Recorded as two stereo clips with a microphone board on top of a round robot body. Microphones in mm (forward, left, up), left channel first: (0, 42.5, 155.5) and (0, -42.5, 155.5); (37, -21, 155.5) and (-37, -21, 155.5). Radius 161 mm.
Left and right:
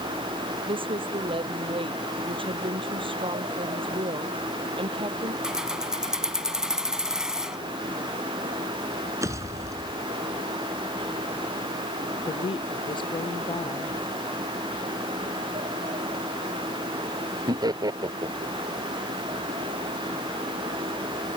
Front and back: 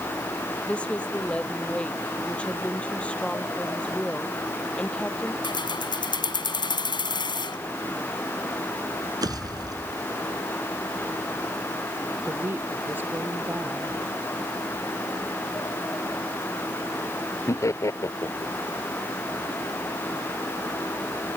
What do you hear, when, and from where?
0.7 s a woman speaking: 75° right
5.4 s keys jangling: 10° right
9.2 s a pop: 145° right
12.2 s a woman speaking: 115° left
17.5 s laughter: 50° right